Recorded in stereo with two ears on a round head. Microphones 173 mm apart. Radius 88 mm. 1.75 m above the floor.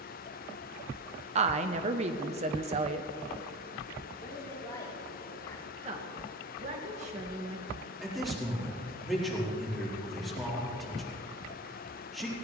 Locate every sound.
1.4 s a woman speaking: 35° right (ahead or behind), 0.9 m
4.2 s a woman speaking: 20° left (ahead or behind), 5 m
5.8 s a woman speaking: 35° right (ahead or behind), 2 m
8.0 s a man speaking: centre (ahead or behind), 5 m